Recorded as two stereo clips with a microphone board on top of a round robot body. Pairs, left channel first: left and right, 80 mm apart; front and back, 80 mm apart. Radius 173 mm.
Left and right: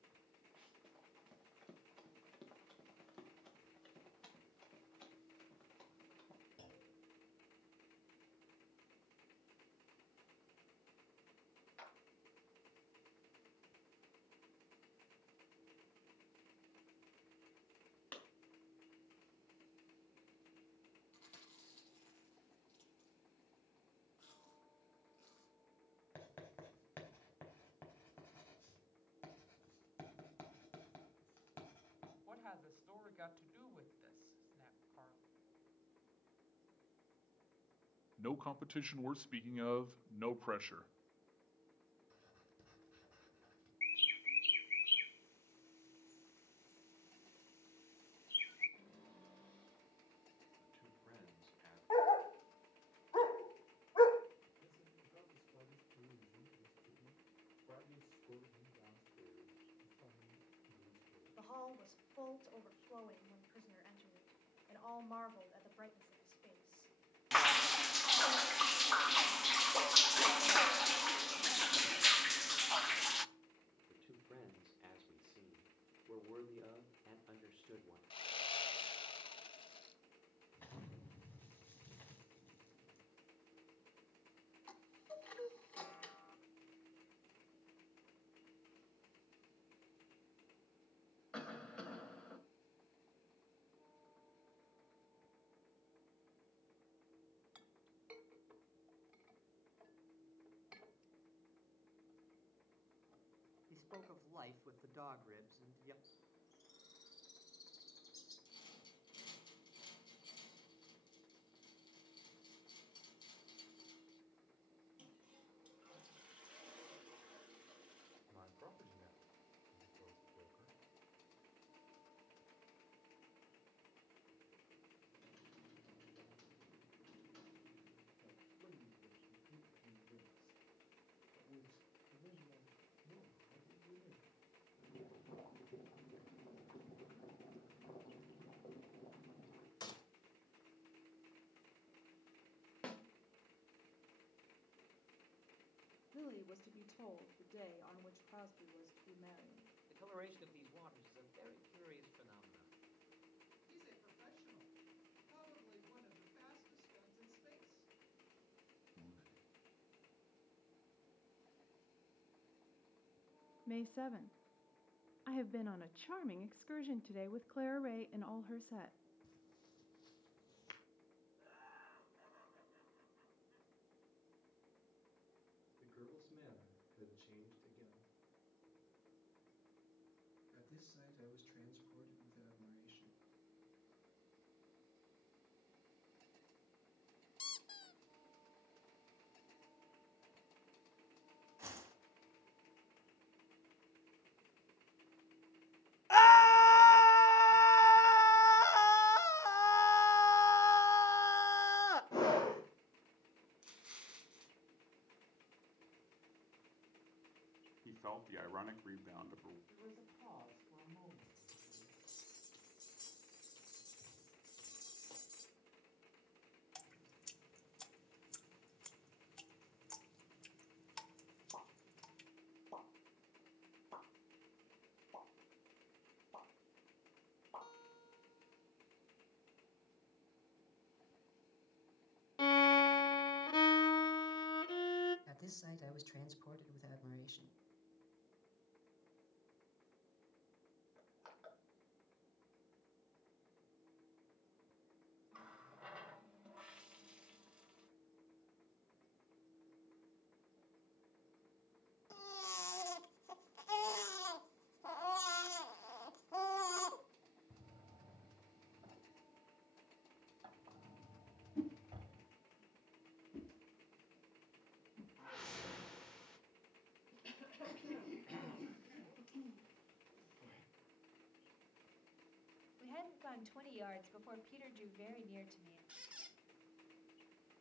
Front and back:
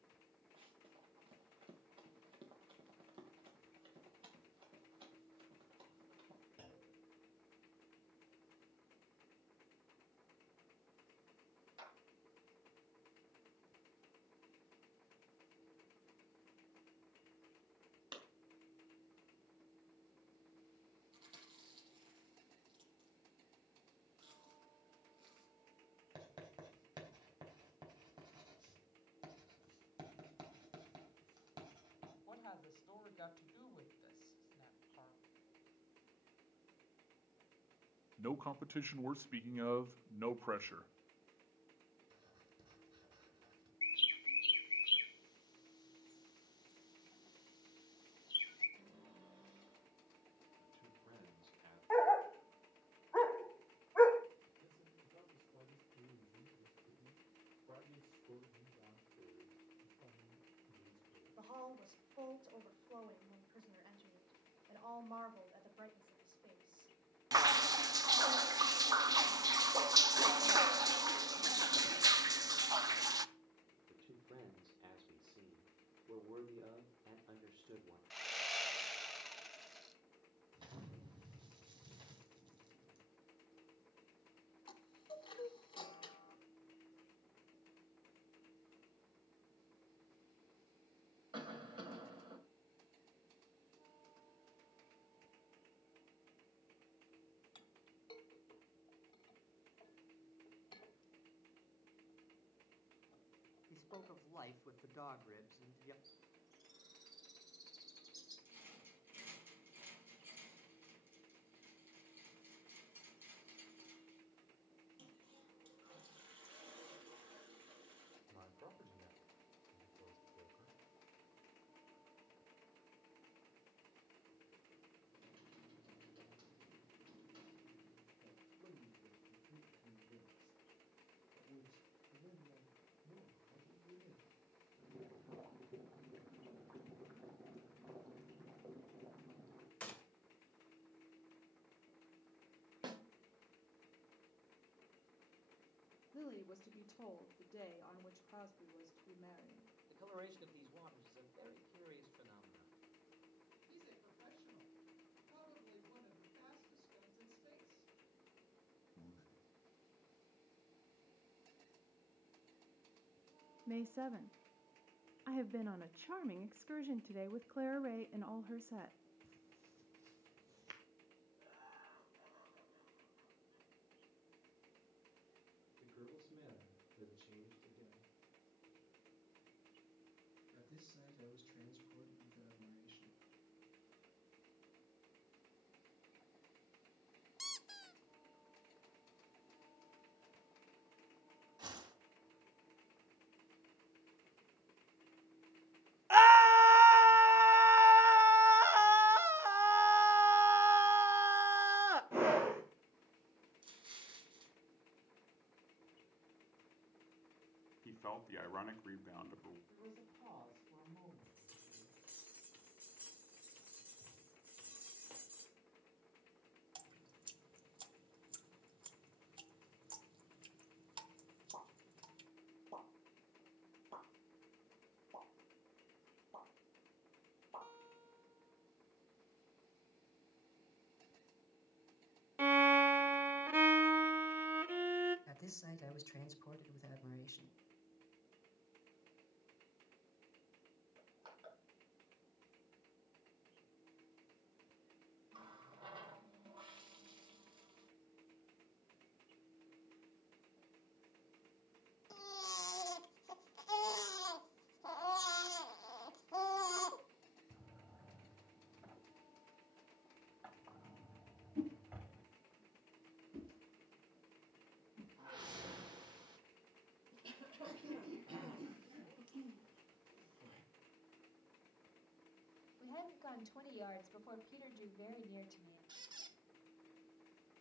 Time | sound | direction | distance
0.5 | running footsteps | 165° right | 2 m
6.6 | a clunk | 110° left | 4 m
11.8 | a clap | 165° left | 8.5 m
18.1 | a clap | 160° left | 3.5 m
21.1 | chewing | 165° left | 6.5 m
26.1 | writing | 155° left | 4.5 m
32.3 | a woman speaking | 20° right | 2 m
38.2 | a man speaking | 155° right | 1.0 m
42.1 | writing | 160° right | 4 m
43.8 | a bird | 35° left | 0.9 m
48.8 | a cupboard door | 165° left | 9 m
50.6 | a man speaking | 170° left | 4 m
51.9 | a dog barking | 75° left | 1.4 m
54.6 | a man speaking | 175° right | 8.5 m
61.4 | a woman speaking | 170° left | 3 m
67.3 | dripping | 175° right | 0.9 m
73.9 | a man speaking | 165° right | 1.8 m
78.1 | sawing | 90° left | 0.7 m
80.5 | an explosion | 160° left | 2.5 m
84.7 | a chime | 20° left | 1.3 m
91.3 | a cough | 170° left | 3.5 m
97.5 | a clink | 15° right | 1.7 m
103.7 | a man speaking | 45° right | 1.9 m
106.0 | a bird | 140° left | 5 m
108.5 | a rattle | 115° left | 3 m
115.0 | a toilet flushing | 165° right | 3 m
118.3 | a man speaking | 155° right | 3 m
125.1 | typing on a keyboard | 175° left | 8 m
128.2 | a man speaking | 170° left | 3.5 m
134.8 | boiling | 130° left | 4.5 m
139.8 | a gunshot | 70° left | 3 m
142.8 | a snare drum | 165° left | 2.5 m
146.1 | a woman speaking | 50° left | 1.7 m
149.9 | a man speaking | 160° right | 2.5 m
153.7 | a woman speaking | 175° right | 8.5 m
158.9 | breathing | 20° right | 1.3 m
163.7 | a woman speaking | 145° left | 0.8 m
169.2 | footsteps | 120° left | 1.9 m
171.4 | laughter | 160° right | 6.5 m
175.8 | a man speaking | 160° left | 8.5 m
180.5 | a man speaking | 165° left | 8 m
187.4 | a squeak | 90° left | 0.5 m
191.6 | a whoosh | 145° right | 1.7 m
196.1 | a scream | 130° left | 1.1 m
202.1 | a scream | 120° left | 3 m
203.6 | an explosion | 165° right | 1.9 m
207.8 | a man speaking | 50° right | 1.8 m
209.7 | a woman speaking | 155° right | 3.5 m
211.2 | a bell | 110° left | 3 m
216.8 | dripping | 175° left | 1.0 m
221.5 | a pop | 175° left | 5 m
227.6 | a guitar | 115° left | 2 m
232.4 | a violin | 115° left | 1.0 m
235.3 | a man speaking | 50° left | 2 m
241.0 | crushing | 175° right | 7.5 m
245.3 | a running tap | 165° right | 1.9 m
252.1 | a baby crying | 40° left | 1.4 m
257.5 | a drawer | 110° right | 1.5 m
261.6 | a whoosh | 170° left | 6.5 m
265.2 | a whoosh | 175° left | 2.5 m
267.1 | throat clearing | 165° left | 3.5 m
272.8 | a woman speaking | 15° left | 2 m
275.9 | a squeak | 165° right | 1.9 m